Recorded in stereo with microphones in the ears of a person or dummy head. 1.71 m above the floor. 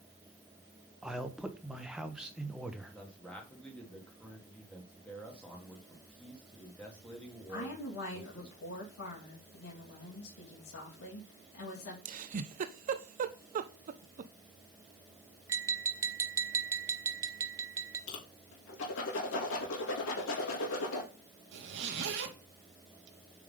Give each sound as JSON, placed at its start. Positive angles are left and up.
{"t": 1.0, "sound": "a man speaking", "side_deg": 0, "distance_m": 1.1}
{"t": 2.9, "sound": "a man speaking", "side_deg": 5, "distance_m": 1.8}
{"t": 7.5, "sound": "a woman speaking", "side_deg": 80, "distance_m": 3.0}
{"t": 12.1, "sound": "a giggle", "side_deg": -45, "distance_m": 0.6}
{"t": 15.5, "sound": "tapping", "side_deg": -20, "distance_m": 0.6}
{"t": 18.1, "sound": "a whoosh", "side_deg": 80, "distance_m": 2.5}
{"t": 21.5, "sound": "a zipper", "side_deg": -65, "distance_m": 1.8}